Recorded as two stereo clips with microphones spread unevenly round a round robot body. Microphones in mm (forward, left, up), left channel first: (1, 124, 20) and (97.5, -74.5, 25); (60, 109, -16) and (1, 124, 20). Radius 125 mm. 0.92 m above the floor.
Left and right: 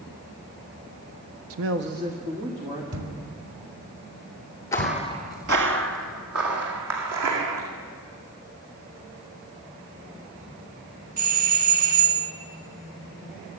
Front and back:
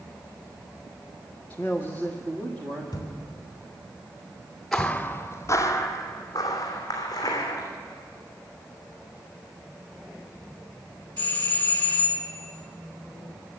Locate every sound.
1.5 s a man speaking: 70° right, 0.7 m; by 2.8 s 140° right, 2 m
2.9 s a thud: 60° right, 3 m
4.7 s footsteps: 175° right, 1.0 m; by 7.7 s 70° right, 4.5 m
11.2 s a doorbell: 120° right, 1.7 m